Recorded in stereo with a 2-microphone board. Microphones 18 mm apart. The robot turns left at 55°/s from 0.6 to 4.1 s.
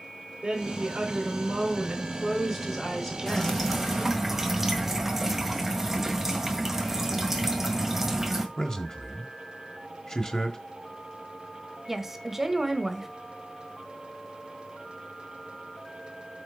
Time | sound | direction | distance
0.4 | a woman speaking | 60° right | 4 m
3.3 | dripping | 30° left | 1.7 m
8.6 | a man speaking | 40° left (ahead or behind) | 1.2 m
11.9 | a woman speaking | 20° right (ahead or behind) | 1.3 m